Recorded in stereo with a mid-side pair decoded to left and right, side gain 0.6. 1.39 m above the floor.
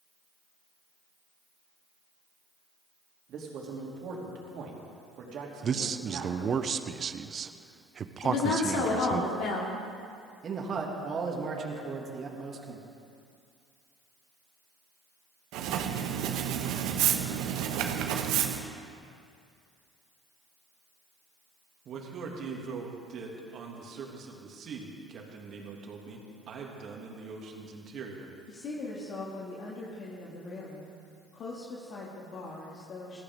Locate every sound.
3.3 s a man speaking: 55° right, 3 m
5.6 s a man speaking: 35° right, 0.8 m
8.2 s a woman speaking: 70° left, 3 m
10.4 s a man speaking: 35° right, 2.5 m
15.5 s writing: 70° right, 1.1 m
21.9 s a man speaking: 50° right, 2.5 m
28.5 s a woman speaking: 50° left, 2.5 m